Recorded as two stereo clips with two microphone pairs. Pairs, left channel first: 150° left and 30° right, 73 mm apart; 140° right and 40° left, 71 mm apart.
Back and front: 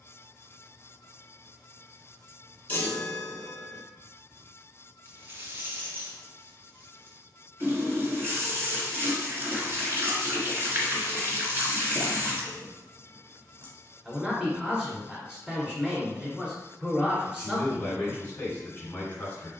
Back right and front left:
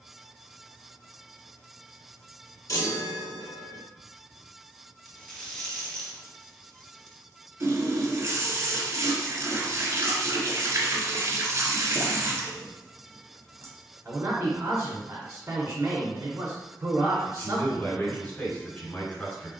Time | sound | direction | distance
2.7 | a chime | 155° right | 0.9 m
5.0 | a rattle | 60° right | 1.0 m
7.6 | a running tap | 20° left | 1.4 m
14.1 | a man speaking | 45° left | 1.5 m
17.4 | a man speaking | 160° right | 1.6 m